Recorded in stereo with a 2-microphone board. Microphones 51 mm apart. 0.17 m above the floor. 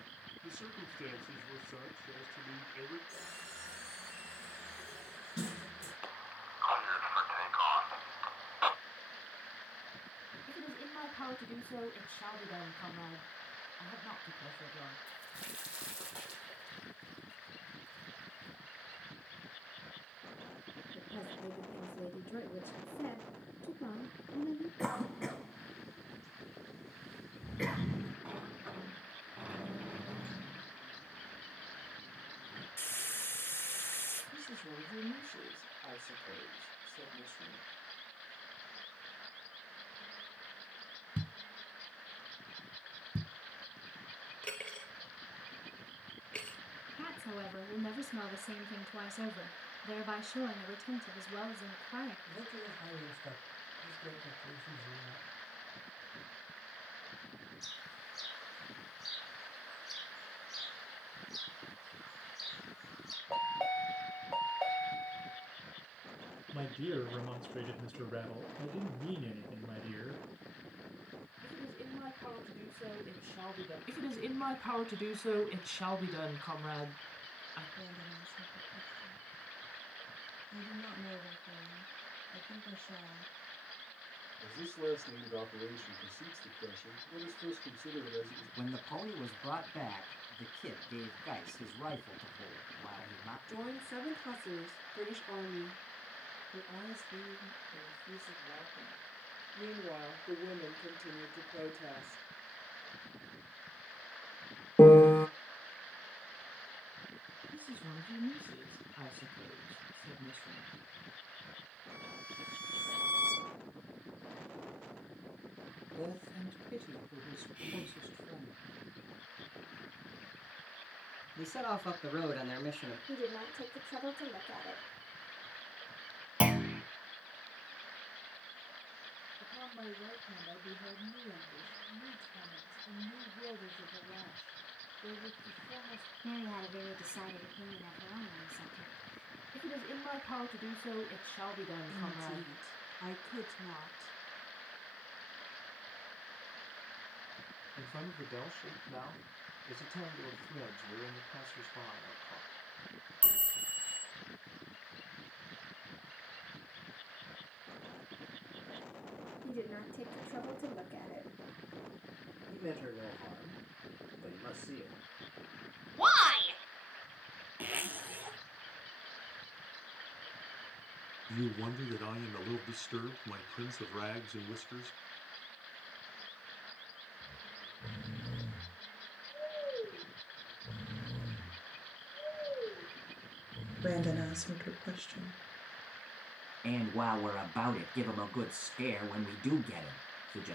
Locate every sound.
0.4 s a man speaking: 20° right (ahead or behind), 1.7 m
3.1 s a squeak: 25° right (ahead or behind), 3.5 m
6.0 s a man speaking: 25° right (ahead or behind), 1.8 m
10.5 s a woman speaking: 30° left (ahead or behind), 1.5 m
15.1 s a crack: 25° right (ahead or behind), 3.5 m
20.9 s a woman speaking: 55° left (ahead or behind), 2.5 m
24.8 s a cough: 5° left (ahead or behind), 1.1 m
28.2 s a sliding door: 30° right (ahead or behind), 1.3 m
32.8 s frying: 55° left (ahead or behind), 2.5 m
34.3 s a woman speaking: 50° right (ahead or behind), 3.5 m
41.2 s a thud: 25° right (ahead or behind), 0.9 m
44.4 s cutlery clinking: 25° left (ahead or behind), 1.7 m
47.0 s a woman speaking: 5° right (ahead or behind), 1.7 m
52.3 s a man speaking: 50° right (ahead or behind), 7.5 m
57.6 s a bird: 5° right (ahead or behind), 4 m
63.3 s a chime: centre (ahead or behind), 1.6 m
66.5 s a man speaking: 20° right (ahead or behind), 2.0 m
71.4 s a woman speaking: 40° right (ahead or behind), 3.5 m
73.9 s a woman speaking: 10° right (ahead or behind), 1.9 m
77.8 s a woman speaking: 55° right (ahead or behind), 5 m
84.4 s a man speaking: 40° right (ahead or behind), 5.5 m
88.6 s a man speaking: 15° left (ahead or behind), 1.3 m
93.5 s a woman speaking: 5° right (ahead or behind), 2 m
96.5 s a woman speaking: 20° right (ahead or behind), 4.5 m
99.5 s a woman speaking: 65° right (ahead or behind), 3 m
104.8 s a piano: 55° left (ahead or behind), 0.6 m
107.5 s a woman speaking: 40° right (ahead or behind), 1.6 m
111.9 s a violin: 60° right (ahead or behind), 4 m
116.0 s a woman speaking: 25° right (ahead or behind), 3.5 m
117.5 s whispering: 30° right (ahead or behind), 1.3 m
121.4 s a man speaking: centre (ahead or behind), 2 m
123.1 s a woman speaking: 40° right (ahead or behind), 6 m
126.4 s a clunk: 30° right (ahead or behind), 0.9 m
129.4 s a woman speaking: 15° right (ahead or behind), 2.5 m
136.2 s a woman speaking: 25° right (ahead or behind), 1.2 m
139.5 s a woman speaking: 30° left (ahead or behind), 1.2 m
141.9 s a woman speaking: centre (ahead or behind), 1.5 m
147.8 s a man speaking: 20° left (ahead or behind), 1.7 m
153.2 s a chime: 50° right (ahead or behind), 1.0 m
159.4 s a woman speaking: 45° left (ahead or behind), 2 m
162.5 s a man speaking: 45° right (ahead or behind), 6 m
166.0 s a shout: 20° right (ahead or behind), 1.2 m
167.6 s a zipper: 45° right (ahead or behind), 0.8 m
171.3 s a man speaking: centre (ahead or behind), 1.5 m
177.2 s snoring: 25° left (ahead or behind), 2.5 m
183.8 s a woman speaking: 15° right (ahead or behind), 2.5 m
186.6 s a man speaking: 25° right (ahead or behind), 1.3 m